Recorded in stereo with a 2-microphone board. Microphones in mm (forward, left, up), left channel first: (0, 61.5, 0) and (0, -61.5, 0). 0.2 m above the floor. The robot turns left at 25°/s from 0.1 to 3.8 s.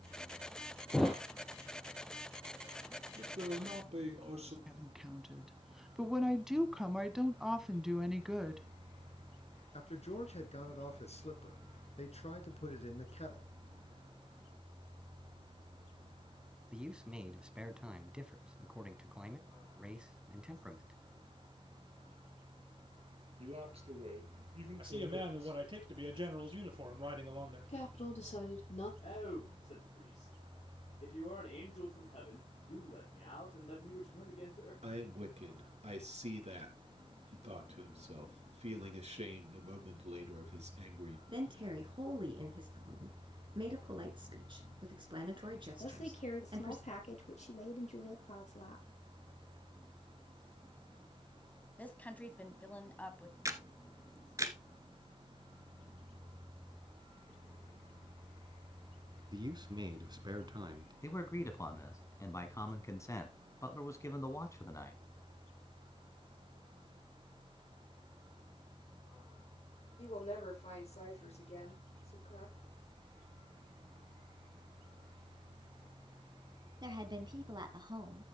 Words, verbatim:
It will not be also haven't counted. But when I do come, I don't often do any good. After George had got it off his slipper, they tried to put it in the kettle. The use made of spare time differs according to climate, race, and temperament. He walks the road. I see a man in what I take to be a general's uniform riding along there. Capital decided not. Oh, said the priest. If you are an angel from heaven, do let me out and let me return again to earth. I am wicked. I see that, he thought to himself, feeling ashamed a moment later of his angry... Then Terry, wholly in his element, made a polite speech with explanatory gestures. Leslie carried a small package which she laid in Julia Cloud's lap. This country's been filling up with... The use made of spare time. They were agreed upon this, and by common consent, Butler was given the watch for the night. You will never find ciphers again, said Clark. There had been people at the home,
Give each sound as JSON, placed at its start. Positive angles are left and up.
{"t": 0.9, "sound": "a thud", "side_deg": -5, "distance_m": 1.6}
{"t": 3.2, "sound": "a man speaking", "side_deg": -45, "distance_m": 4.5}
{"t": 4.7, "sound": "a woman speaking", "side_deg": -5, "distance_m": 1.2}
{"t": 9.7, "sound": "a man speaking", "side_deg": 60, "distance_m": 2.0}
{"t": 16.7, "sound": "a man speaking", "side_deg": -10, "distance_m": 1.3}
{"t": 23.4, "sound": "a man speaking", "side_deg": -55, "distance_m": 4.0}
{"t": 24.8, "sound": "a man speaking", "side_deg": -45, "distance_m": 4.5}
{"t": 27.7, "sound": "a woman speaking", "side_deg": 65, "distance_m": 6.0}
{"t": 29.0, "sound": "a man speaking", "side_deg": 65, "distance_m": 6.0}
{"t": 34.8, "sound": "a man speaking", "side_deg": -65, "distance_m": 3.5}
{"t": 41.3, "sound": "a woman speaking", "side_deg": -45, "distance_m": 2.0}
{"t": 45.8, "sound": "a woman speaking", "side_deg": 70, "distance_m": 4.0}
{"t": 51.8, "sound": "a woman speaking", "side_deg": 15, "distance_m": 1.3}
{"t": 53.5, "sound": "a camera shutter", "side_deg": -25, "distance_m": 1.1}
{"t": 59.3, "sound": "a man speaking", "side_deg": -35, "distance_m": 1.7}
{"t": 61.0, "sound": "a man speaking", "side_deg": 25, "distance_m": 1.4}
{"t": 70.0, "sound": "a woman speaking", "side_deg": 65, "distance_m": 8.0}
{"t": 76.8, "sound": "a woman speaking", "side_deg": -40, "distance_m": 2.0}